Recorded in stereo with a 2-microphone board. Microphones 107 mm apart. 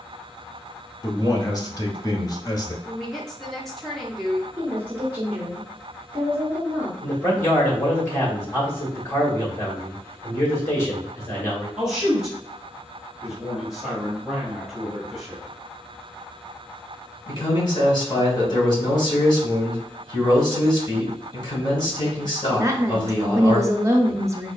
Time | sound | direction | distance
1.0 | a man speaking | 35° left (ahead or behind) | 0.9 m
2.9 | a woman speaking | centre (ahead or behind) | 1.2 m
4.6 | a woman speaking | 10° right (ahead or behind) | 1.6 m
7.0 | a man speaking | 25° left (ahead or behind) | 1.5 m
11.8 | a man speaking | 5° right (ahead or behind) | 1.9 m
17.3 | a man speaking | 45° left (ahead or behind) | 1.7 m
22.6 | a woman speaking | 30° right (ahead or behind) | 0.7 m